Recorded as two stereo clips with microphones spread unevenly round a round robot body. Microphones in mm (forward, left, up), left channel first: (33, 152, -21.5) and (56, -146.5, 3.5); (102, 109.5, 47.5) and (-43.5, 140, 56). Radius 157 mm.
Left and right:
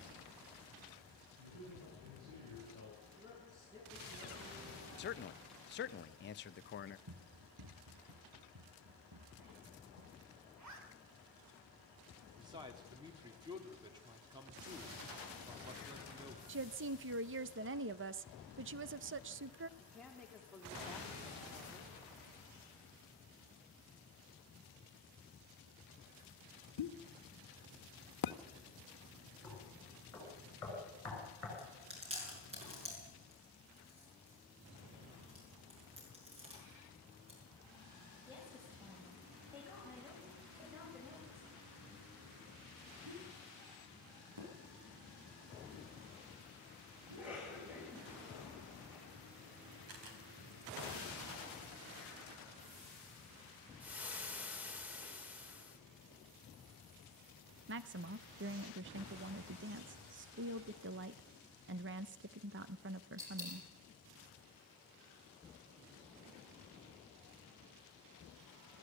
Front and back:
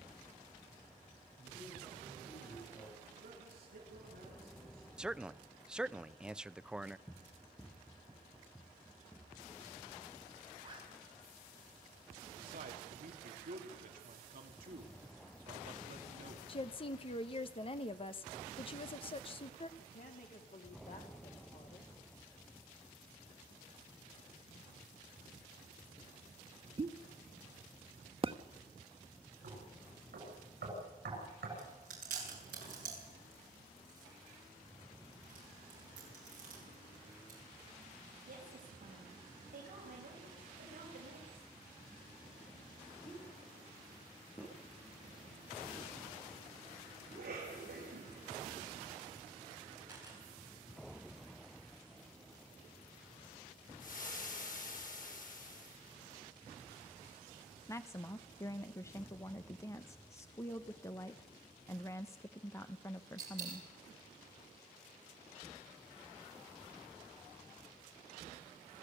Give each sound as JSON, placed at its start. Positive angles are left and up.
{"t": 1.4, "sound": "a man speaking", "azimuth_deg": -65, "distance_m": 7.5}
{"t": 3.1, "sound": "a man speaking", "azimuth_deg": -160, "distance_m": 9.0}
{"t": 5.0, "sound": "a man speaking", "azimuth_deg": 80, "distance_m": 0.8}
{"t": 7.1, "sound": "running footsteps", "azimuth_deg": -100, "distance_m": 1.7}
{"t": 10.6, "sound": "a zipper", "azimuth_deg": -125, "distance_m": 3.0}
{"t": 12.4, "sound": "a man speaking", "azimuth_deg": -165, "distance_m": 2.5}
{"t": 16.5, "sound": "a woman speaking", "azimuth_deg": -45, "distance_m": 0.8}
{"t": 19.8, "sound": "a woman speaking", "azimuth_deg": 10, "distance_m": 2.5}
{"t": 26.8, "sound": "a pop", "azimuth_deg": 120, "distance_m": 1.2}
{"t": 29.4, "sound": "knocking", "azimuth_deg": 180, "distance_m": 8.5}
{"t": 31.6, "sound": "chewing", "azimuth_deg": -155, "distance_m": 7.0}
{"t": 38.3, "sound": "a woman speaking", "azimuth_deg": -170, "distance_m": 6.0}
{"t": 43.0, "sound": "a pop", "azimuth_deg": -80, "distance_m": 9.0}
{"t": 47.1, "sound": "a cough", "azimuth_deg": -170, "distance_m": 5.0}
{"t": 49.9, "sound": "a camera shutter", "azimuth_deg": -110, "distance_m": 4.5}
{"t": 53.8, "sound": "frying", "azimuth_deg": 0, "distance_m": 3.5}
{"t": 57.7, "sound": "a woman speaking", "azimuth_deg": -65, "distance_m": 0.7}
{"t": 63.2, "sound": "a dropped coin", "azimuth_deg": -165, "distance_m": 7.0}